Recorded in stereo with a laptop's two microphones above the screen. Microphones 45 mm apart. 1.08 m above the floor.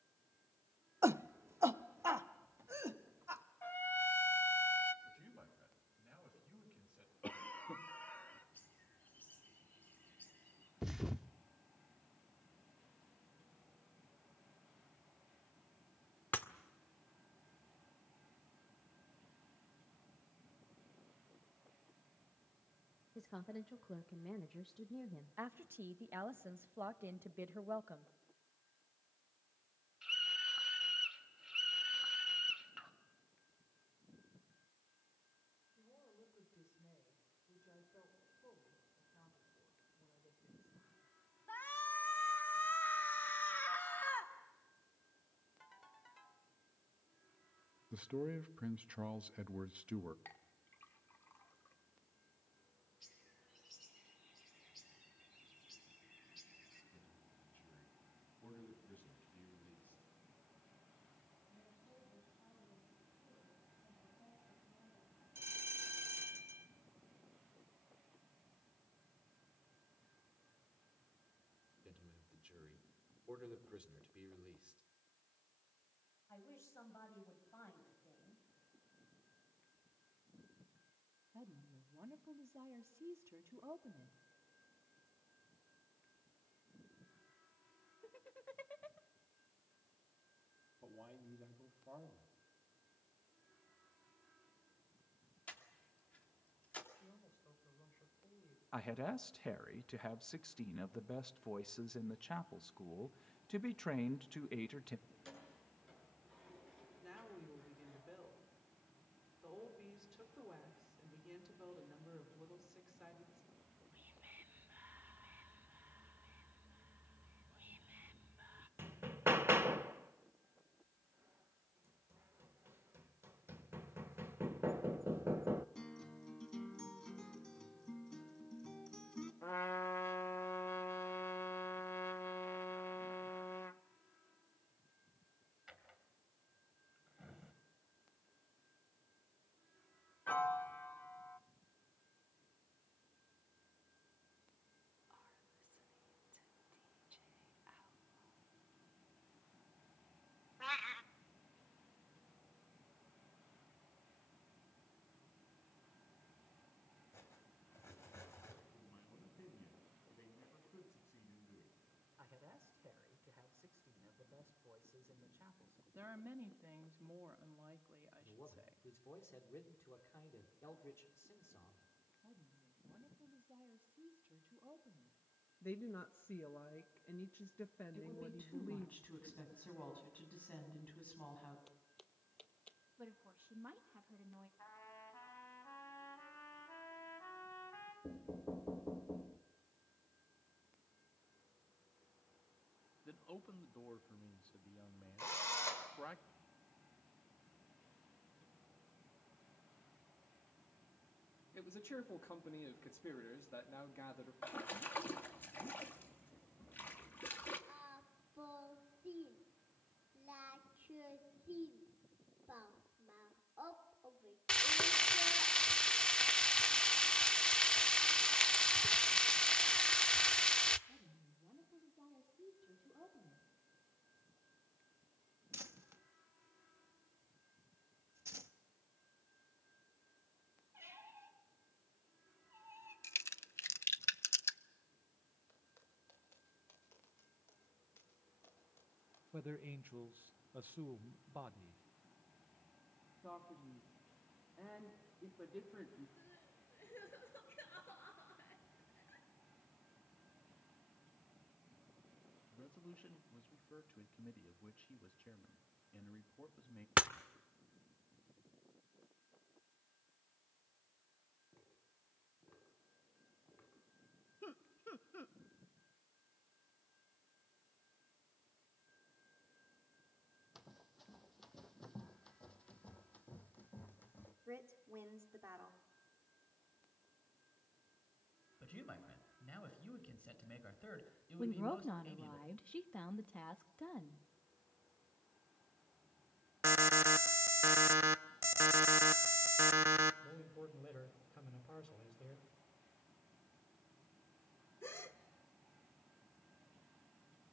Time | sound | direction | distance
1.0 | a shout | 70° right (ahead or behind) | 0.5 m
3.6 | a trumpet | 55° left (ahead or behind) | 1.5 m
5.0 | a man speaking | 20° right (ahead or behind) | 6.5 m
7.2 | a cough | 35° left (ahead or behind) | 2 m
8.5 | a bird | 40° left (ahead or behind) | 7 m
10.8 | a thud | 10° right (ahead or behind) | 0.6 m
16.3 | breaking glass | 45° left (ahead or behind) | 1.7 m
23.1 | a woman speaking | 10° left (ahead or behind) | 0.9 m
25.4 | a woman speaking | 55° right (ahead or behind) | 1.3 m
30.0 | a scream | 10° right (ahead or behind) | 1.8 m
35.8 | a woman speaking | 80° left | 5 m
41.5 | a shout | 50° left (ahead or behind) | 2 m
45.6 | a ringtone | 5° right (ahead or behind) | 3 m
47.9 | a man speaking | 30° right (ahead or behind) | 1.2 m
50.2 | a clink | 60° left (ahead or behind) | 1.9 m
53.0 | a bird | centre (ahead or behind) | 7 m
56.9 | a man speaking | 40° left (ahead or behind) | 6 m
61.5 | a woman speaking | 65° left (ahead or behind) | 9 m
65.3 | a bell | 65° right (ahead or behind) | 1.6 m
71.8 | a man speaking | 25° right (ahead or behind) | 2.5 m
76.3 | a woman speaking | 85° left | 6.5 m
81.3 | a woman speaking | 85° right | 1.8 m
88.0 | laughter | 35° left (ahead or behind) | 0.6 m
90.8 | a man speaking | 30° right (ahead or behind) | 2.5 m
95.5 | breathing | 35° left (ahead or behind) | 2.5 m
96.9 | a woman speaking | 55° left (ahead or behind) | 5.5 m
98.7 | a man speaking | 15° left (ahead or behind) | 0.9 m
105.1 | keys jangling | 15° left (ahead or behind) | 9 m
107.0 | a woman speaking | 10° right (ahead or behind) | 3.5 m
113.5 | whispering | 45° right (ahead or behind) | 1.0 m
118.8 | hammering | 60° right (ahead or behind) | 0.9 m
125.8 | a guitar | 15° left (ahead or behind) | 3 m
129.4 | a trumpet | 65° left (ahead or behind) | 0.8 m
135.7 | a drawer | 15° right (ahead or behind) | 2 m
140.3 | a piano | 40° left (ahead or behind) | 0.6 m
145.1 | whispering | 30° right (ahead or behind) | 1.1 m
150.6 | a cat meowing | centre (ahead or behind) | 0.6 m
157.1 | cutlery clinking | 80° left | 4.5 m
158.7 | a man speaking | 85° left | 7.5 m
162.2 | a man speaking | 75° right (ahead or behind) | 3.5 m
165.9 | a woman speaking | 55° right (ahead or behind) | 2 m
168.2 | a man speaking | 75° left (ahead or behind) | 3.5 m
172.2 | a woman speaking | 40° right (ahead or behind) | 2.5 m
175.6 | a woman speaking | 50° left (ahead or behind) | 0.9 m
177.9 | a woman speaking | 35° left (ahead or behind) | 7 m
181.7 | footsteps | 5° left (ahead or behind) | 1.2 m
183.0 | a woman speaking | 45° right (ahead or behind) | 1.3 m
184.6 | a trumpet | 80° left | 4.5 m
188.0 | knocking | 35° left (ahead or behind) | 1.1 m
193.1 | a man speaking | 30° left (ahead or behind) | 1.4 m
195.2 | a drill | 85° left | 4.5 m
201.5 | a man speaking | 75° left (ahead or behind) | 2.5 m
204.4 | a splash | 50° left (ahead or behind) | 1.9 m
207.7 | singing | 40° right (ahead or behind) | 2 m
214.5 | frying | 20° left (ahead or behind) | 1.0 m
220.9 | a woman speaking | 10° right (ahead or behind) | 3 m
225.5 | crumpling | 85° right | 1.1 m
230.7 | a squeak | 80° right | 3 m
233.0 | a crack | 75° left (ahead or behind) | 0.5 m
235.5 | footsteps | 70° left (ahead or behind) | 8.5 m
239.3 | a man speaking | 45° right (ahead or behind) | 1.0 m
243.2 | a man speaking | centre (ahead or behind) | 1.9 m
246.2 | crying | 55° left (ahead or behind) | 3 m
252.5 | a man speaking | 30° left (ahead or behind) | 1.6 m
257.0 | breaking glass | 30° right (ahead or behind) | 0.8 m
261.5 | tapping | 70° left (ahead or behind) | 8 m
264.4 | laughter | 50° left (ahead or behind) | 1.2 m
270.6 | running footsteps | 10° right (ahead or behind) | 1.8 m
274.5 | a woman speaking | 75° right (ahead or behind) | 3 m
278.6 | a man speaking | 30° left (ahead or behind) | 4.5 m
281.4 | a woman speaking | 30° left (ahead or behind) | 1.5 m
286.6 | an alarm | 75° right (ahead or behind) | 0.7 m
290.2 | a man speaking | 25° left (ahead or behind) | 3.5 m
294.8 | a gasp | 75° left (ahead or behind) | 1.8 m